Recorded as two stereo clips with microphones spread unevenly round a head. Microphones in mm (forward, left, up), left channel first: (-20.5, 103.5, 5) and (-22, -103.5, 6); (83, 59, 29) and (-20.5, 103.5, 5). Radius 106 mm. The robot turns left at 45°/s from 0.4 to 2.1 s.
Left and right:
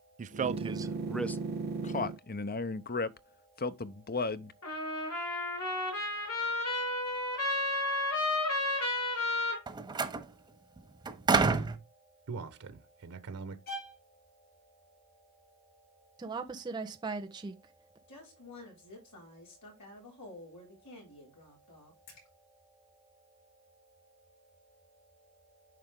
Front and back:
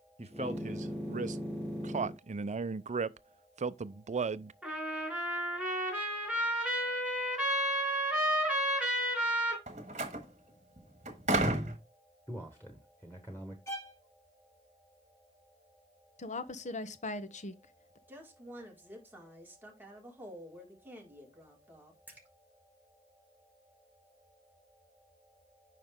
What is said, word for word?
He felt his wrist caught in an iron grip, felt the blood. Too often in economic. Till opposite I spied a cheek. Just one of Zip's eyes stuck out of the hole where the candy had dropped off.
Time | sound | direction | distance
0.2 | a man speaking | 145° right | 0.7 m
4.6 | a trumpet | 75° left | 5.5 m
9.7 | a door slam | 155° right | 1.1 m
12.3 | a man speaking | 105° right | 1.2 m
13.7 | a violin | 45° left | 4 m
16.2 | a woman speaking | 20° right | 1.1 m
18.1 | a woman speaking | 85° left | 5 m
22.1 | a splash | 80° left | 4.5 m